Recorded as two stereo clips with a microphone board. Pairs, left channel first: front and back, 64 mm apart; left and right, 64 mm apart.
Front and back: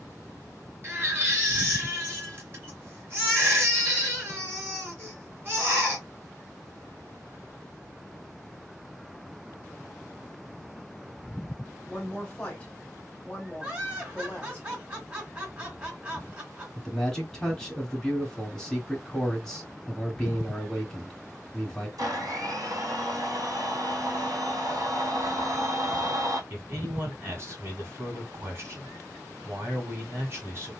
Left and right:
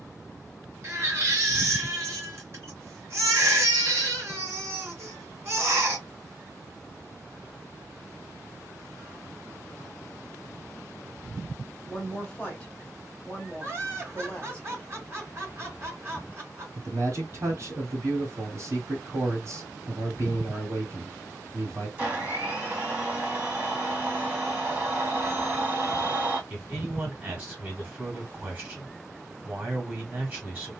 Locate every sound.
0.8 s a baby crying: 130° right, 2 m
11.9 s a woman speaking: 45° left, 1.3 m
13.6 s laughter: 115° right, 1.9 m
16.8 s a man speaking: 80° right, 1.4 m
22.0 s a blender: 155° right, 1.4 m
26.5 s a man speaking: 145° right, 2 m